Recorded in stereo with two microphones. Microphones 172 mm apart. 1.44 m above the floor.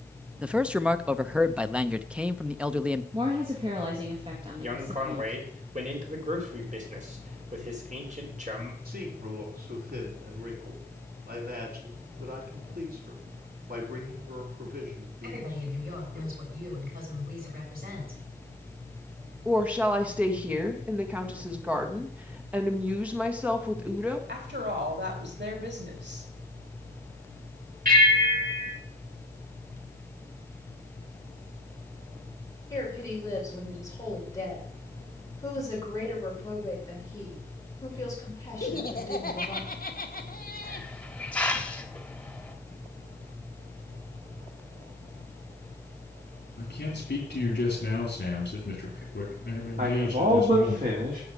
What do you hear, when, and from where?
0.4 s a man speaking: 5° right (ahead or behind), 0.8 m
3.1 s a woman speaking: 30° right (ahead or behind), 1.7 m
4.6 s a man speaking: 45° right (ahead or behind), 4 m
8.8 s a man speaking: 60° right (ahead or behind), 4 m
15.2 s a woman speaking: 60° right (ahead or behind), 7 m
19.4 s a woman speaking: 10° right (ahead or behind), 1.8 m
24.3 s a woman speaking: 80° right, 4 m
27.9 s a bell: 55° right (ahead or behind), 2 m
32.7 s a woman speaking: 20° left (ahead or behind), 5.5 m
38.6 s laughter: 55° left (ahead or behind), 2 m
40.6 s a hiss: 10° left (ahead or behind), 1.2 m
46.6 s a man speaking: 75° left (ahead or behind), 3 m
49.8 s a man speaking: 55° right (ahead or behind), 2.5 m